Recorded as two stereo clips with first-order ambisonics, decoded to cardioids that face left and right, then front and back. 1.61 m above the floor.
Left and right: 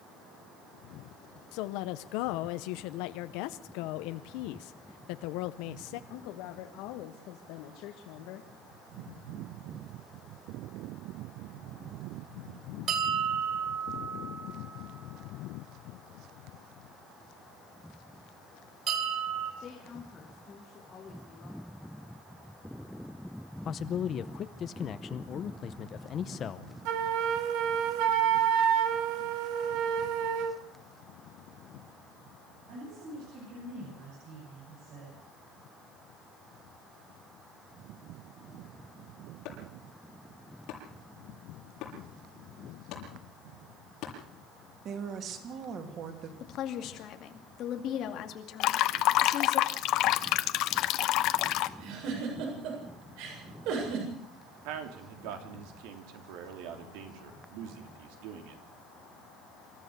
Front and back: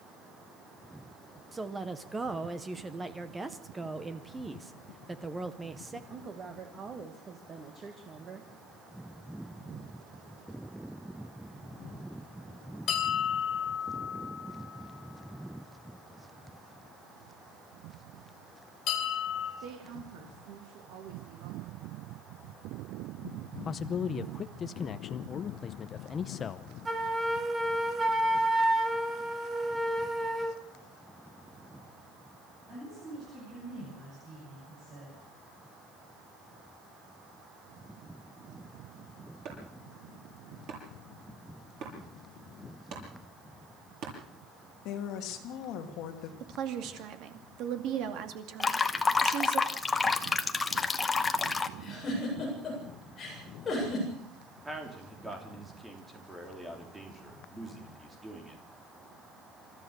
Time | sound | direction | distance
1.5 | a woman speaking | 100° left | 0.9 m
6.1 | a woman speaking | 115° left | 1.7 m
12.9 | a bell | 40° right | 2.5 m
19.6 | a woman speaking | 160° left | 2.5 m
23.6 | a man speaking | 50° left | 0.7 m
26.9 | a flute | 100° right | 1.9 m
32.7 | a woman speaking | 115° right | 9.5 m
39.5 | chopping | 130° left | 7.5 m
44.9 | a woman speaking | 35° right | 3 m
46.4 | a woman speaking | 135° left | 2.5 m
48.6 | dripping | 70° left | 1.0 m
51.8 | a giggle | 70° right | 7.5 m
54.6 | a man speaking | 95° right | 3.5 m